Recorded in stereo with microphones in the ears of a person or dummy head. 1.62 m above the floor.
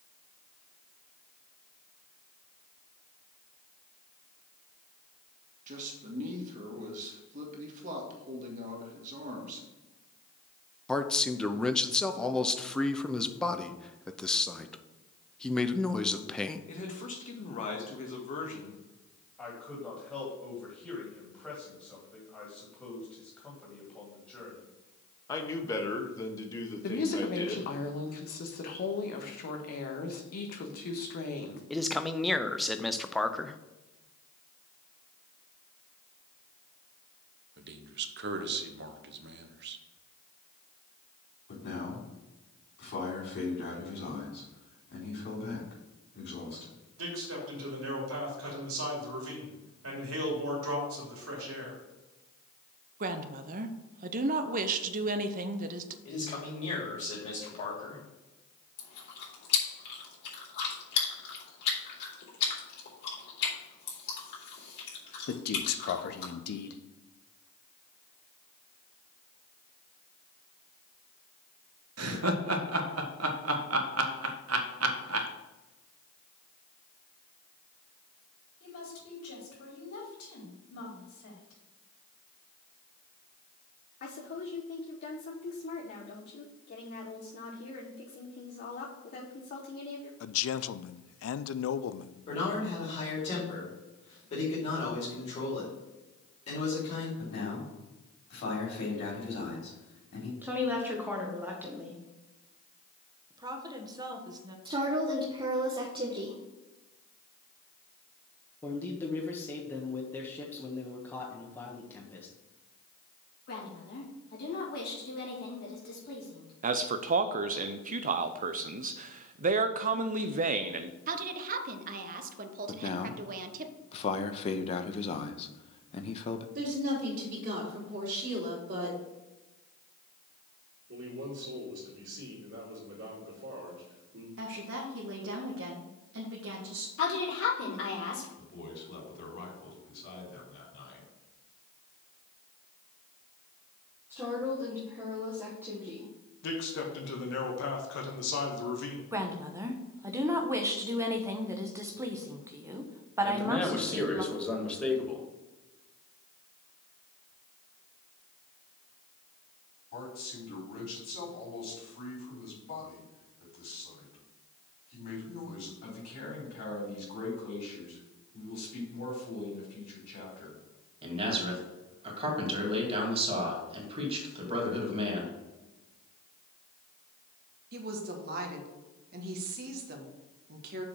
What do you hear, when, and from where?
5.7 s a man speaking: 40° right (ahead or behind), 2 m
10.9 s a man speaking: 10° left (ahead or behind), 0.6 m
16.7 s a man speaking: 40° left (ahead or behind), 1.8 m
19.4 s a man speaking: 5° left (ahead or behind), 2.5 m
25.3 s a man speaking: 20° left (ahead or behind), 1.4 m
26.8 s a woman speaking: 50° left (ahead or behind), 1.4 m
31.7 s a man speaking: centre (ahead or behind), 0.6 m
37.6 s a man speaking: 60° right (ahead or behind), 1.2 m
41.5 s a man speaking: 55° left (ahead or behind), 4.5 m
47.0 s a man speaking: 80° right, 3 m
53.0 s a woman speaking: 45° right (ahead or behind), 0.7 m
56.0 s a man speaking: 35° left (ahead or behind), 3 m
58.8 s chewing: 65° left (ahead or behind), 3.5 m
65.3 s a man speaking: 55° left (ahead or behind), 0.7 m
72.0 s laughter: 90° right, 1.4 m
78.6 s a woman speaking: 80° left, 4 m
84.0 s a woman speaking: 55° left (ahead or behind), 4 m
90.2 s a man speaking: 85° left, 0.5 m
92.3 s a man speaking: 35° left (ahead or behind), 3 m
97.2 s a man speaking: 55° left (ahead or behind), 4 m
100.4 s a woman speaking: 10° right (ahead or behind), 1.4 m
103.3 s a woman speaking: 20° right (ahead or behind), 1.4 m
104.7 s a woman speaking: 25° right (ahead or behind), 1.1 m
108.6 s a man speaking: 15° left (ahead or behind), 1.3 m
113.5 s a woman speaking: 50° left (ahead or behind), 3 m
116.6 s a man speaking: 40° right (ahead or behind), 0.6 m
121.1 s a woman speaking: 45° right (ahead or behind), 1.0 m
122.7 s a man speaking: 40° left (ahead or behind), 1.0 m
126.5 s a woman speaking: 45° right (ahead or behind), 3 m
130.9 s a man speaking: 65° right (ahead or behind), 3 m
134.4 s a woman speaking: 70° right (ahead or behind), 1.4 m
137.0 s a woman speaking: 85° left, 3.5 m
138.4 s a man speaking: 70° left (ahead or behind), 4 m
144.1 s a woman speaking: 10° right (ahead or behind), 1.6 m
146.4 s a man speaking: 65° left (ahead or behind), 1.5 m
149.1 s a woman speaking: 10° right (ahead or behind), 0.8 m
153.2 s a man speaking: 10° left (ahead or behind), 2 m
159.9 s a man speaking: 50° left (ahead or behind), 4 m
165.8 s a man speaking: 55° left (ahead or behind), 4 m
171.0 s a man speaking: 30° right (ahead or behind), 2.5 m
177.7 s a woman speaking: 50° right (ahead or behind), 1.4 m